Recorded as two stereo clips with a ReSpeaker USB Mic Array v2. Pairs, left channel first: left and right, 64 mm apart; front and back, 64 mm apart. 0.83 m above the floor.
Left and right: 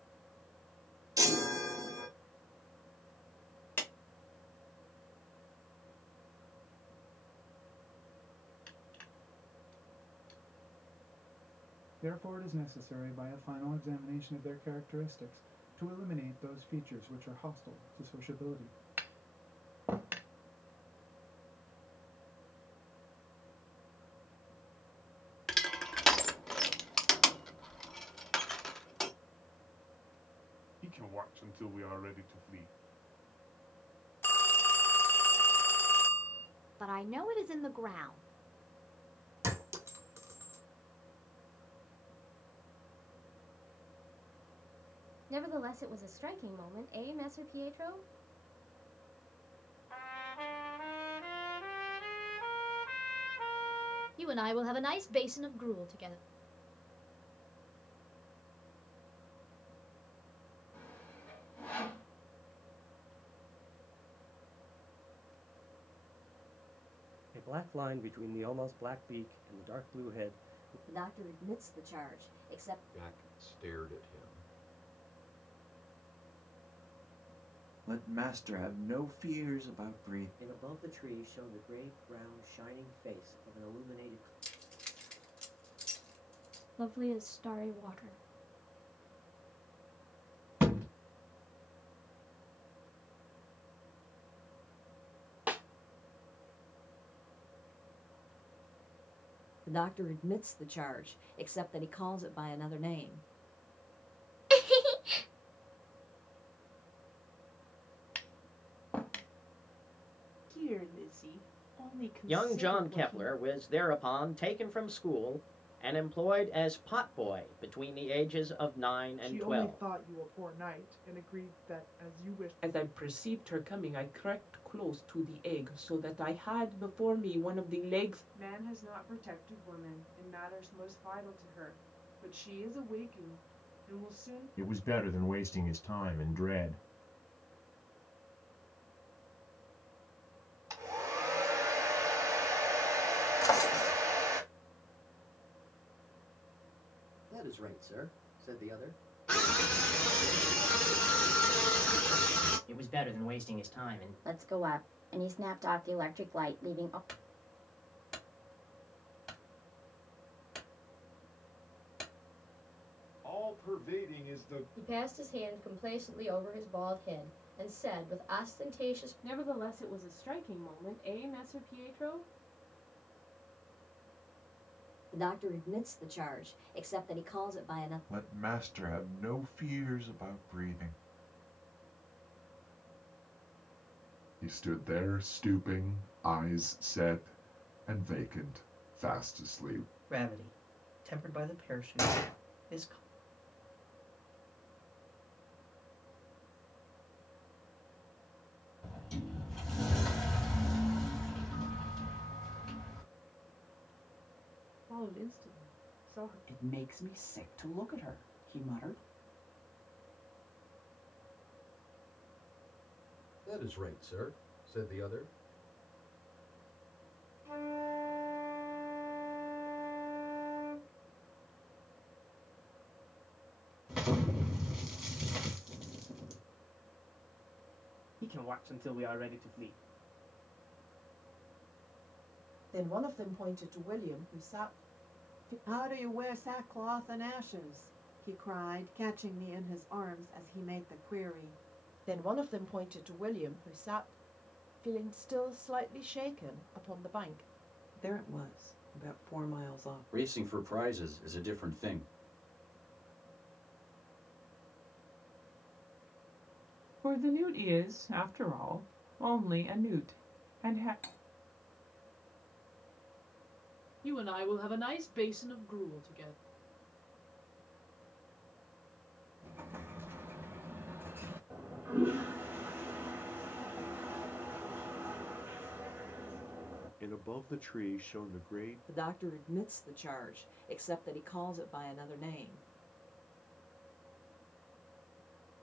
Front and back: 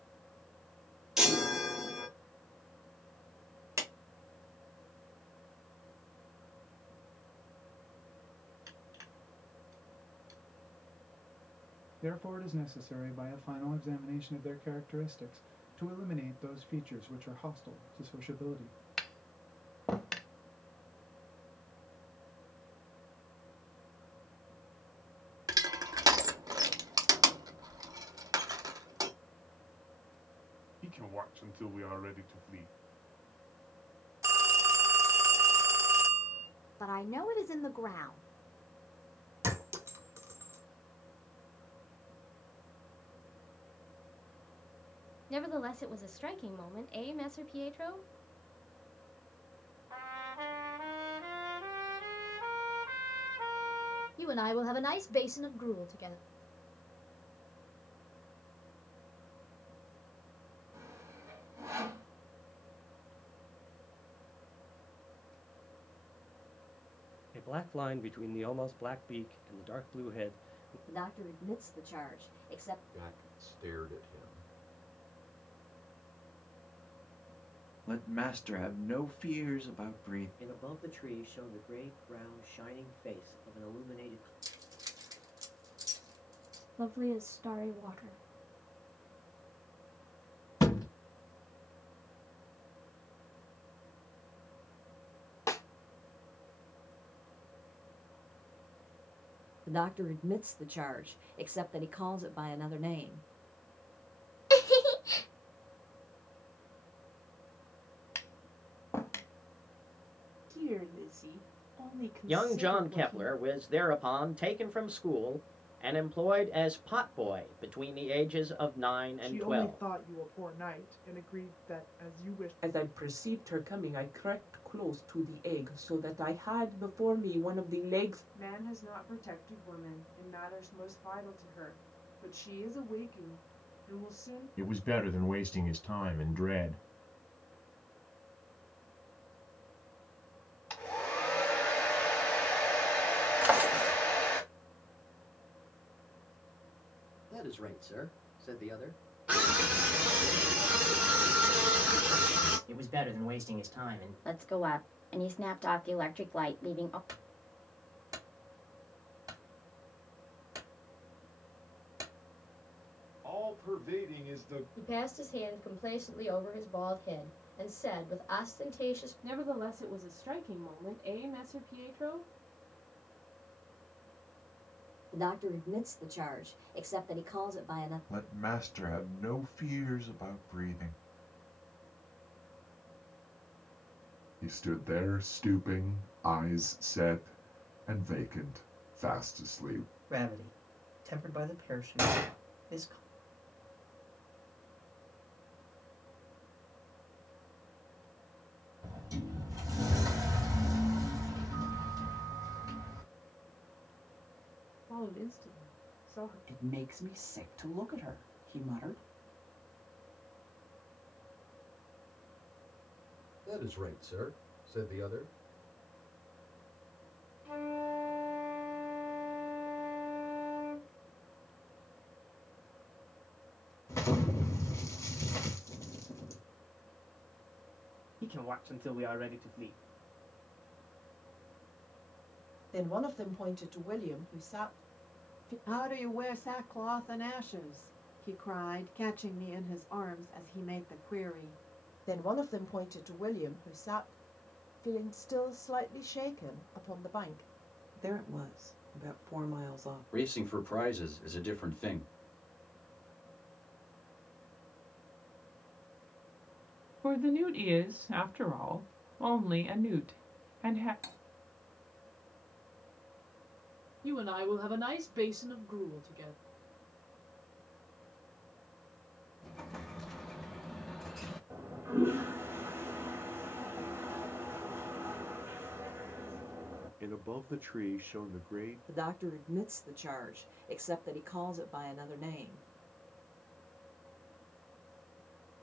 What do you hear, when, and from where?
1.2 s a chime: 100° right, 1.1 m
3.8 s a clap: 145° left, 1.4 m
8.7 s crushing: 160° left, 2.5 m
12.0 s a man speaking: 110° right, 0.9 m
19.0 s tapping: 80° right, 0.7 m
25.5 s crushing: 175° left, 0.6 m
30.8 s a man speaking: 130° right, 1.1 m
34.2 s a phone ringing: 145° left, 0.6 m
36.8 s a woman speaking: 15° right, 0.6 m
39.4 s a clink: 135° right, 1.1 m
45.3 s a woman speaking: 80° right, 0.8 m
49.9 s a trumpet: 175° left, 1.9 m
54.2 s a woman speaking: 5° right, 0.7 m
60.7 s sawing: 155° left, 1.0 m
67.3 s a man speaking: 70° right, 0.5 m
70.9 s a woman speaking: 65° right, 1.2 m
72.9 s a man speaking: 165° left, 2 m
77.9 s a man speaking: 70° right, 0.9 m
80.4 s a man speaking: 60° right, 1.3 m
84.4 s keys jangling: 170° left, 1.0 m
86.8 s a woman speaking: 160° right, 0.9 m
90.6 s a thud: 25° right, 2.0 m
95.5 s a snare drum: 25° right, 0.6 m
99.7 s a woman speaking: 140° left, 0.7 m
104.5 s a giggle: 10° right, 0.7 m
108.2 s tapping: 30° left, 0.7 m
110.5 s a woman speaking: 160° left, 1.2 m
112.3 s a man speaking: 140° left, 0.7 m
119.2 s a woman speaking: 40° right, 1.0 m
122.6 s a woman speaking: 160° right, 1.3 m
128.3 s a woman speaking: 25° right, 1.7 m
134.6 s a man speaking: 65° left, 0.7 m
140.7 s a hair dryer: 65° right, 2.5 m
143.4 s a drawer: 115° left, 0.6 m
147.3 s a man speaking: 75° right, 1.5 m
149.3 s a scream: 140° left, 0.7 m
152.7 s a man speaking: 160° left, 1.5 m
154.2 s a woman speaking: 70° right, 1.3 m
157.1 s a clunk: 175° left, 2 m
163.2 s a man speaking: 140° left, 1.9 m
164.8 s a woman speaking: 40° right, 2.0 m
169.2 s a woman speaking: 160° left, 1.1 m
175.1 s a woman speaking: 175° left, 1.7 m
178.1 s a man speaking: 35° right, 1.9 m
184.4 s a man speaking: 150° right, 1.6 m
190.1 s a man speaking: 160° right, 1.4 m
192.0 s a gunshot: 130° left, 1.0 m
198.8 s a sliding door: 175° left, 2.5 m
204.9 s a woman speaking: 40° right, 1.2 m
206.5 s a woman speaking: 145° left, 1.9 m
213.5 s a man speaking: 175° left, 2 m
217.4 s a flute: 115° right, 1.3 m
223.9 s an explosion: 10° right, 1.3 m
228.2 s a man speaking: 130° right, 1.0 m
232.7 s a woman speaking: 85° right, 1.6 m
235.7 s a woman speaking: 50° right, 1.1 m
242.1 s a woman speaking: 15° right, 0.9 m
248.0 s a woman speaking: 150° left, 1.2 m
250.1 s a man speaking: 65° right, 1.6 m
257.0 s a woman speaking: 120° right, 0.9 m
261.0 s cutlery clinking: 150° left, 0.6 m
264.0 s a woman speaking: 170° left, 1.4 m
269.4 s an explosion: 80° right, 0.7 m
271.5 s a toilet flushing: 140° right, 0.8 m
277.0 s a man speaking: 145° left, 0.6 m
278.9 s a woman speaking: 145° left, 0.9 m